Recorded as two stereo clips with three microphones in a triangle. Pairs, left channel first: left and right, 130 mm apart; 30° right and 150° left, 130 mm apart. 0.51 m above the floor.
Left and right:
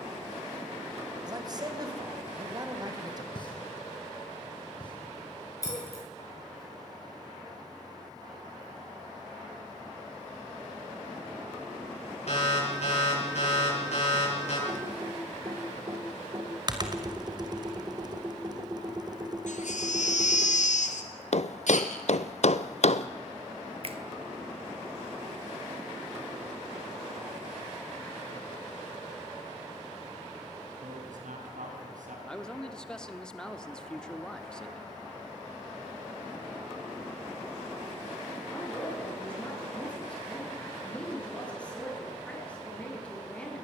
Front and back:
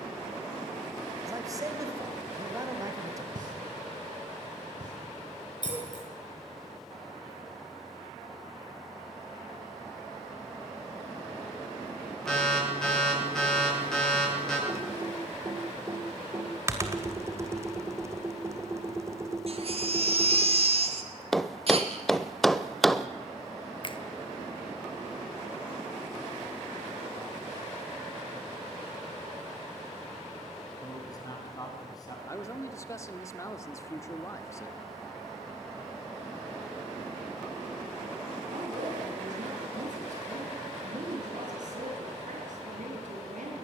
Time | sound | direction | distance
1.2 | a man speaking | 145° right | 3 m
3.4 | a pop | 140° left | 5.5 m
5.6 | keys jangling | 25° left | 6 m
12.3 | an alarm | 55° left | 9 m
14.7 | typing on a keyboard | 145° right | 2 m
19.5 | a baby crying | 110° left | 2 m
21.3 | a thud | 60° left | 0.8 m
23.8 | a finger snap | 70° right | 1.5 m
30.8 | a man speaking | 90° right | 5 m
32.3 | a man speaking | 10° left | 1.3 m
38.5 | a woman speaking | 170° left | 7 m